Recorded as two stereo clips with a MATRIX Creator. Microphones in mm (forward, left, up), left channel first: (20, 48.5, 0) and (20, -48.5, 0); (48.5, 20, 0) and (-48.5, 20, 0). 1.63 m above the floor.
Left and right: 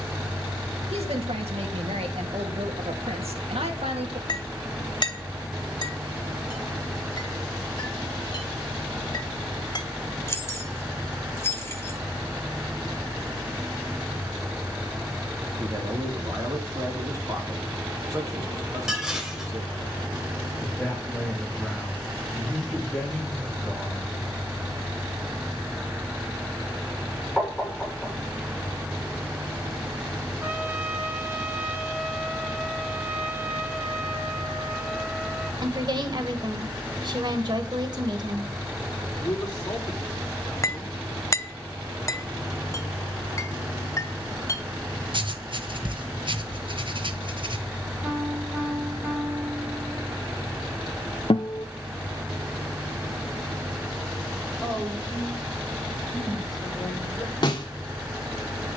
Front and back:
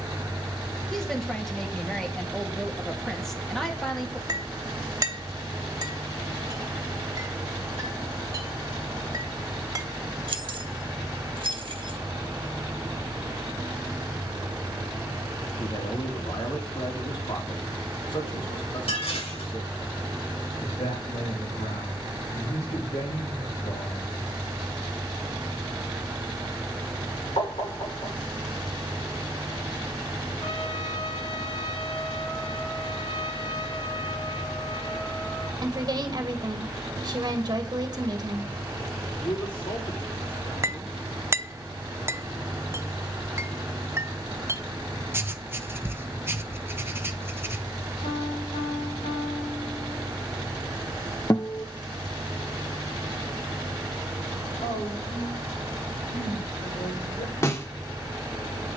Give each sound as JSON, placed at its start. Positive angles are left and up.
{"t": 0.9, "sound": "a woman speaking", "azimuth_deg": -85, "distance_m": 2.5}
{"t": 4.3, "sound": "a clink", "azimuth_deg": 130, "distance_m": 2.5}
{"t": 10.3, "sound": "keys jangling", "azimuth_deg": 150, "distance_m": 1.8}
{"t": 15.6, "sound": "a man speaking", "azimuth_deg": -35, "distance_m": 4.5}
{"t": 18.9, "sound": "dishes clattering", "azimuth_deg": -5, "distance_m": 5.0}
{"t": 20.6, "sound": "a man speaking", "azimuth_deg": 5, "distance_m": 4.0}
{"t": 27.4, "sound": "tapping", "azimuth_deg": 0, "distance_m": 7.5}
{"t": 30.4, "sound": "a trumpet", "azimuth_deg": -20, "distance_m": 3.0}
{"t": 35.6, "sound": "a woman speaking", "azimuth_deg": -130, "distance_m": 1.9}
{"t": 39.2, "sound": "a man speaking", "azimuth_deg": 30, "distance_m": 4.0}
{"t": 40.6, "sound": "a clink", "azimuth_deg": 130, "distance_m": 0.6}
{"t": 45.1, "sound": "writing", "azimuth_deg": -115, "distance_m": 1.2}
{"t": 48.0, "sound": "a piano", "azimuth_deg": -15, "distance_m": 6.5}
{"t": 51.3, "sound": "a guitar", "azimuth_deg": 60, "distance_m": 1.0}
{"t": 54.6, "sound": "a woman speaking", "azimuth_deg": 0, "distance_m": 5.5}
{"t": 57.4, "sound": "a snare drum", "azimuth_deg": 55, "distance_m": 2.0}